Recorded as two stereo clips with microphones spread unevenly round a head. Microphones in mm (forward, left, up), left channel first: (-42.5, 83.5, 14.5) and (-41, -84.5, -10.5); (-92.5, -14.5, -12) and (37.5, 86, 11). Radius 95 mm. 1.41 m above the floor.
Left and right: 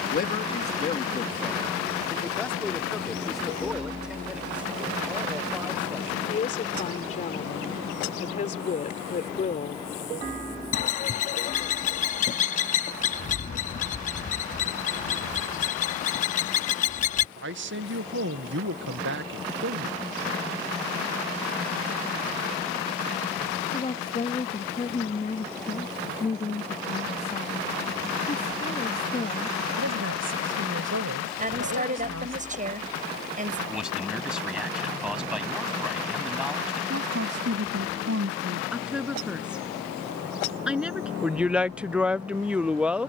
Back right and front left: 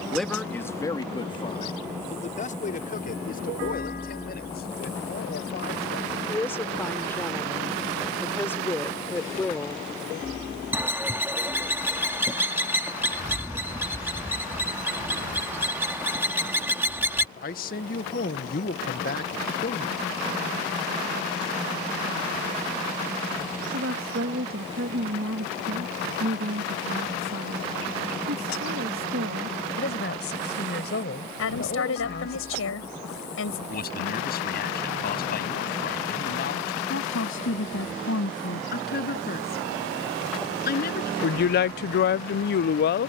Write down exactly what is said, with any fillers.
Liver is very good fat. The best way to cook it is to boil it ten minutes. Here's a fine gentleman. It has wit, it will. I send you home, you will come back home. That's so we can put my mom's cat moving into outside. He's still still. He was about sixteen years old. Adam started up from his chair and was the nervous reaction caused by your frightening knowledge? I started that phone call October first. I never. Would you like to drive the mule well?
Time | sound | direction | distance
0.1 | a man speaking | 125° left | ?
6.3 | a woman speaking | 140° left | ?
10.7 | a bird | 105° left | ?
17.4 | a man speaking | 95° right | ?
23.7 | a woman speaking | 25° left | ?
29.8 | a woman speaking | 95° right | ?
31.4 | a woman speaking | 135° right | ?
33.7 | a man speaking | 175° right | ?
36.9 | a woman speaking | 110° right | ?
38.7 | a woman speaking | 175° right | ?
41.2 | a woman speaking | 175° right | ?